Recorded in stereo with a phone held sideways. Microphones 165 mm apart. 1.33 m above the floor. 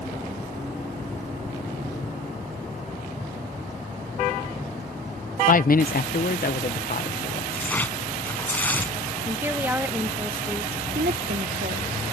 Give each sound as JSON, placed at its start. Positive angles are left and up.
{"t": 5.5, "sound": "a man speaking", "side_deg": 55}
{"t": 7.5, "sound": "tearing paper", "side_deg": 10}
{"t": 9.2, "sound": "a woman speaking", "side_deg": -15}
{"t": 10.9, "sound": "a woman speaking", "side_deg": -80}